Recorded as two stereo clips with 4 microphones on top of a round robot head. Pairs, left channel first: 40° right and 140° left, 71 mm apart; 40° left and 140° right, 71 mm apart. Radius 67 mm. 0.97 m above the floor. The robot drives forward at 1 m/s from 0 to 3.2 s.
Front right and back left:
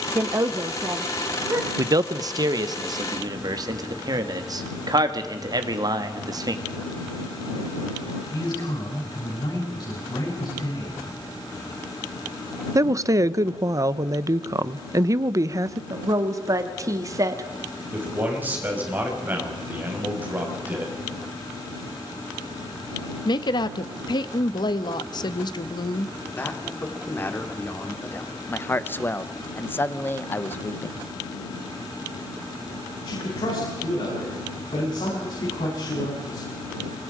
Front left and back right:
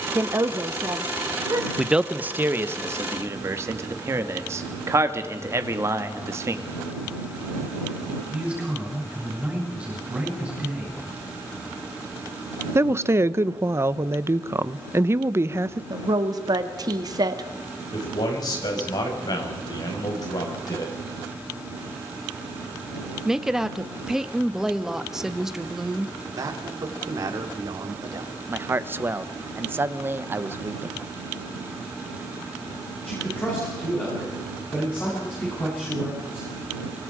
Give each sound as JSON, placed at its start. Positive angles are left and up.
{"t": 0.1, "sound": "a woman speaking", "azimuth_deg": 175, "distance_m": 0.7}
{"t": 1.8, "sound": "a man speaking", "azimuth_deg": 135, "distance_m": 0.8}
{"t": 8.3, "sound": "a man speaking", "azimuth_deg": -65, "distance_m": 7.5}
{"t": 12.8, "sound": "a woman speaking", "azimuth_deg": 170, "distance_m": 0.6}
{"t": 15.9, "sound": "a woman speaking", "azimuth_deg": -175, "distance_m": 1.5}
{"t": 17.9, "sound": "a man speaking", "azimuth_deg": 75, "distance_m": 5.5}
{"t": 23.2, "sound": "a woman speaking", "azimuth_deg": -55, "distance_m": 1.2}
{"t": 26.4, "sound": "a man speaking", "azimuth_deg": -100, "distance_m": 3.5}
{"t": 28.5, "sound": "a man speaking", "azimuth_deg": -90, "distance_m": 1.1}
{"t": 33.0, "sound": "a man speaking", "azimuth_deg": -30, "distance_m": 8.0}